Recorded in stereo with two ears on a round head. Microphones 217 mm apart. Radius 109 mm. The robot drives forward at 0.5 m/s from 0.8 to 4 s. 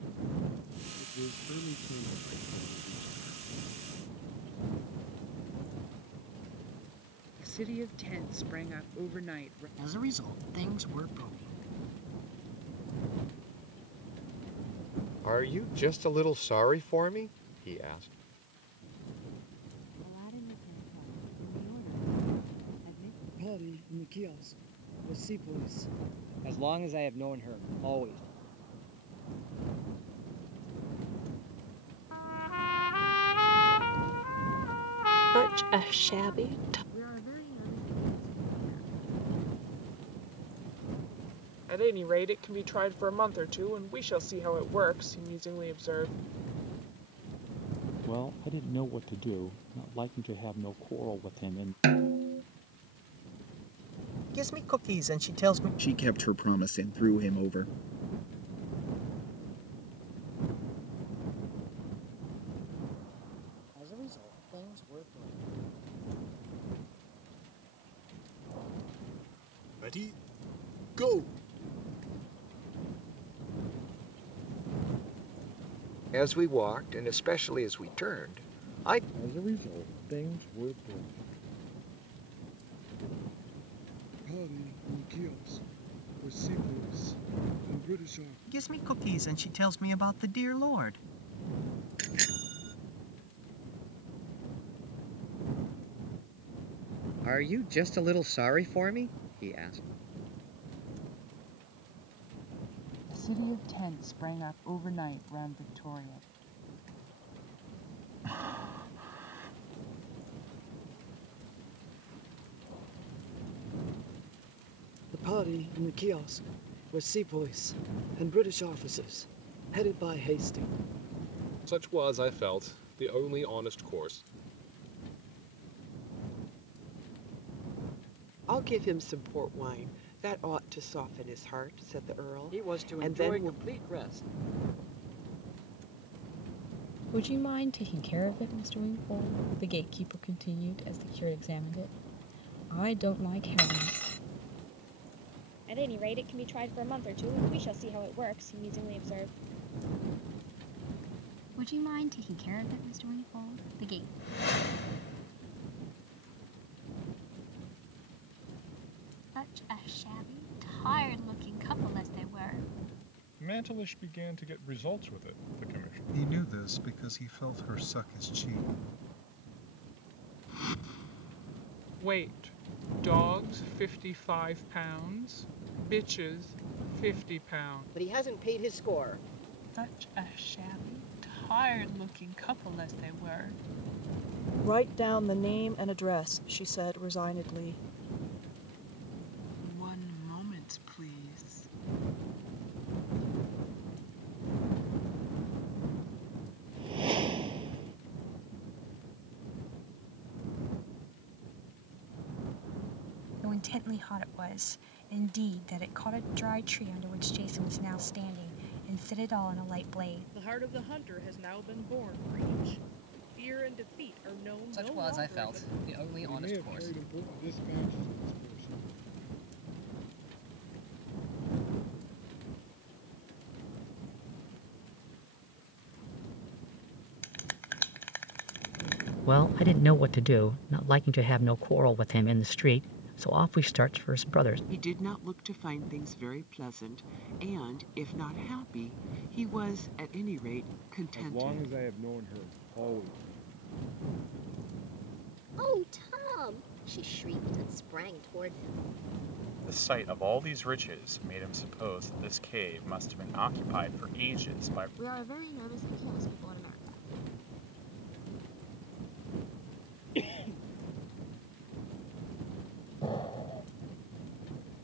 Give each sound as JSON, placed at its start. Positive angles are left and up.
{"t": 1.0, "sound": "a man speaking", "side_deg": 75}
{"t": 7.4, "sound": "a woman speaking", "side_deg": -5}
{"t": 9.8, "sound": "a man speaking", "side_deg": -75}
{"t": 15.2, "sound": "a man speaking", "side_deg": 30}
{"t": 20.0, "sound": "a woman speaking", "side_deg": 75}
{"t": 23.3, "sound": "a man speaking", "side_deg": -40}
{"t": 26.4, "sound": "a man speaking", "side_deg": -35}
{"t": 32.1, "sound": "a trumpet", "side_deg": 70}
{"t": 35.3, "sound": "a woman speaking", "side_deg": -30}
{"t": 36.9, "sound": "a woman speaking", "side_deg": 70}
{"t": 41.7, "sound": "a woman speaking", "side_deg": -20}
{"t": 48.1, "sound": "a man speaking", "side_deg": 20}
{"t": 51.8, "sound": "a snare drum", "side_deg": -80}
{"t": 54.3, "sound": "a man speaking", "side_deg": -15}
{"t": 55.8, "sound": "a man speaking", "side_deg": 35}
{"t": 63.8, "sound": "a man speaking", "side_deg": -10}
{"t": 69.8, "sound": "a man speaking", "side_deg": -20}
{"t": 76.1, "sound": "a man speaking", "side_deg": 5}
{"t": 79.2, "sound": "a man speaking", "side_deg": 10}
{"t": 84.1, "sound": "a man speaking", "side_deg": -50}
{"t": 88.5, "sound": "a man speaking", "side_deg": 65}
{"t": 92.0, "sound": "a bicycle bell", "side_deg": -60}
{"t": 97.2, "sound": "a man speaking", "side_deg": -40}
{"t": 103.1, "sound": "a woman speaking", "side_deg": 20}
{"t": 108.2, "sound": "breathing", "side_deg": -10}
{"t": 115.1, "sound": "a man speaking", "side_deg": -35}
{"t": 121.7, "sound": "a man speaking", "side_deg": -30}
{"t": 128.5, "sound": "a woman speaking", "side_deg": -30}
{"t": 132.5, "sound": "a man speaking", "side_deg": 0}
{"t": 137.1, "sound": "a woman speaking", "side_deg": 25}
{"t": 143.6, "sound": "cutlery clinking", "side_deg": 10}
{"t": 145.7, "sound": "a woman speaking", "side_deg": -25}
{"t": 151.6, "sound": "a woman speaking", "side_deg": -70}
{"t": 154.2, "sound": "a whoosh", "side_deg": 45}
{"t": 159.3, "sound": "a woman speaking", "side_deg": -65}
{"t": 163.4, "sound": "a man speaking", "side_deg": 40}
{"t": 166.1, "sound": "a man speaking", "side_deg": 60}
{"t": 170.5, "sound": "a whoosh", "side_deg": 65}
{"t": 172.0, "sound": "a woman speaking", "side_deg": -40}
{"t": 177.9, "sound": "a man speaking", "side_deg": 35}
{"t": 179.8, "sound": "a woman speaking", "side_deg": -45}
{"t": 184.6, "sound": "a woman speaking", "side_deg": 25}
{"t": 189.6, "sound": "a woman speaking", "side_deg": 60}
{"t": 196.8, "sound": "a whoosh", "side_deg": -20}
{"t": 203.4, "sound": "a woman speaking", "side_deg": -60}
{"t": 210.3, "sound": "a woman speaking", "side_deg": -55}
{"t": 214.7, "sound": "a man speaking", "side_deg": -45}
{"t": 216.2, "sound": "a man speaking", "side_deg": 45}
{"t": 227.2, "sound": "a finger snap", "side_deg": 10}
{"t": 229.3, "sound": "a man speaking", "side_deg": 50}
{"t": 234.7, "sound": "a woman speaking", "side_deg": 5}
{"t": 241.2, "sound": "a man speaking", "side_deg": -50}
{"t": 245.6, "sound": "a woman speaking", "side_deg": -40}
{"t": 249.7, "sound": "a man speaking", "side_deg": -10}
{"t": 255.0, "sound": "a woman speaking", "side_deg": 15}
{"t": 260.1, "sound": "a cough", "side_deg": 25}
{"t": 263.0, "sound": "an explosion", "side_deg": 20}